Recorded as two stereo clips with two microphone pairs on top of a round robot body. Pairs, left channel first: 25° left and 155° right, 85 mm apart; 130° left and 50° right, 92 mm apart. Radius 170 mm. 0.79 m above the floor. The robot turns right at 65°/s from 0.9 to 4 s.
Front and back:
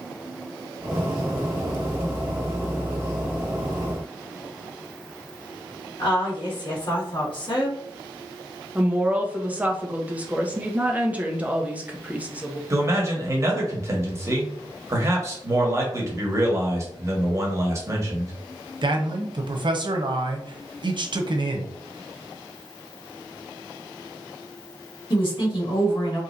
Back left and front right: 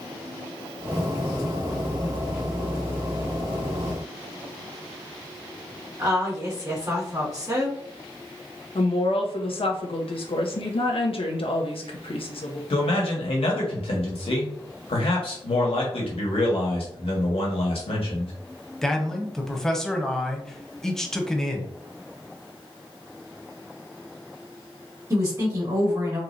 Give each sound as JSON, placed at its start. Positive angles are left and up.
{"t": 6.0, "sound": "a woman speaking", "azimuth_deg": 5, "distance_m": 2.5}
{"t": 8.8, "sound": "a woman speaking", "azimuth_deg": 130, "distance_m": 1.1}
{"t": 12.7, "sound": "a man speaking", "azimuth_deg": 145, "distance_m": 1.6}
{"t": 18.8, "sound": "a man speaking", "azimuth_deg": -140, "distance_m": 1.0}
{"t": 25.1, "sound": "a woman speaking", "azimuth_deg": 5, "distance_m": 2.5}